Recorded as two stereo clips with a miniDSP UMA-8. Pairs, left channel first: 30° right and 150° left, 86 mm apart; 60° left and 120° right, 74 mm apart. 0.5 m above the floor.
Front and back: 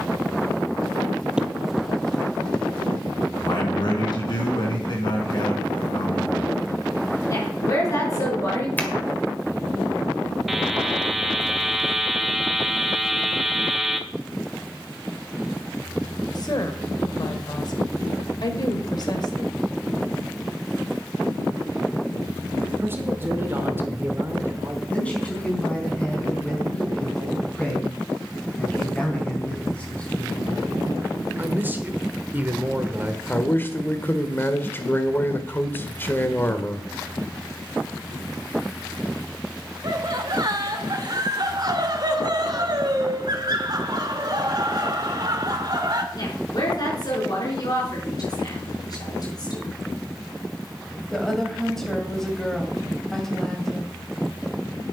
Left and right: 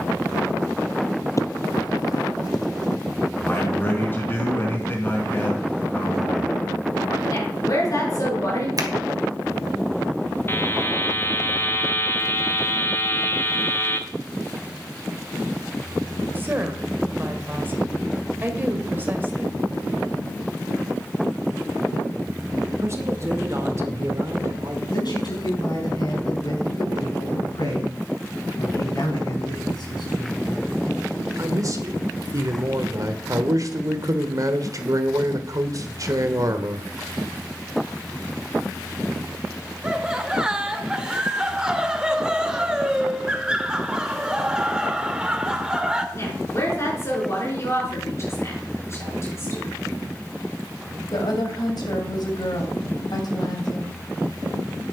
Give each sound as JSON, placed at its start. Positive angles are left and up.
{"t": 1.4, "sound": "running footsteps", "azimuth_deg": 75, "distance_m": 0.6}
{"t": 3.4, "sound": "a man speaking", "azimuth_deg": 0, "distance_m": 5.0}
{"t": 7.3, "sound": "a woman speaking", "azimuth_deg": 20, "distance_m": 6.0}
{"t": 8.8, "sound": "a finger snap", "azimuth_deg": -95, "distance_m": 2.0}
{"t": 10.5, "sound": "a buzzer", "azimuth_deg": 65, "distance_m": 1.1}
{"t": 16.4, "sound": "a woman speaking", "azimuth_deg": -60, "distance_m": 1.9}
{"t": 22.8, "sound": "a man speaking", "azimuth_deg": -155, "distance_m": 2.0}
{"t": 24.9, "sound": "a man speaking", "azimuth_deg": 45, "distance_m": 4.0}
{"t": 31.4, "sound": "a man speaking", "azimuth_deg": -150, "distance_m": 1.6}
{"t": 33.3, "sound": "a man speaking", "azimuth_deg": -90, "distance_m": 1.4}
{"t": 39.8, "sound": "laughter", "azimuth_deg": 165, "distance_m": 1.7}
{"t": 46.1, "sound": "a woman speaking", "azimuth_deg": 10, "distance_m": 6.0}
{"t": 51.1, "sound": "a woman speaking", "azimuth_deg": 55, "distance_m": 3.0}